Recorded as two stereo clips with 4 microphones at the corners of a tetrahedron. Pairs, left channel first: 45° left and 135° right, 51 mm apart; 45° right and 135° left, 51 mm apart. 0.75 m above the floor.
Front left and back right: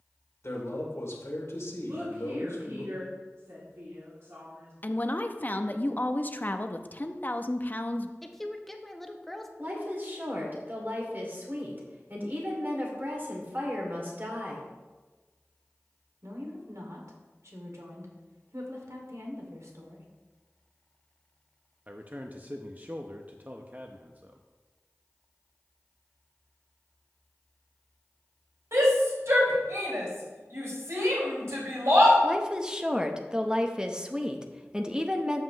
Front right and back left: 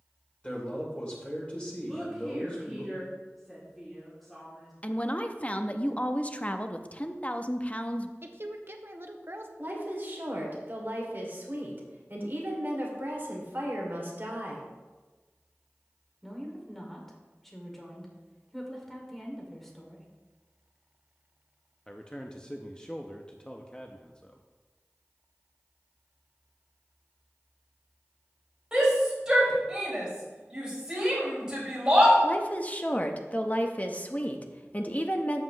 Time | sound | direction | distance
0.4 | a man speaking | 20° left | 3 m
1.9 | a woman speaking | 135° right | 2.5 m
4.8 | a woman speaking | 5° left | 0.7 m
8.2 | a woman speaking | 130° left | 0.9 m
9.6 | a woman speaking | straight behind | 2.5 m
16.2 | a woman speaking | 130° right | 2 m
21.9 | a man speaking | 105° right | 0.7 m
28.7 | a shout | 150° right | 4.5 m
32.2 | a woman speaking | 70° right | 0.8 m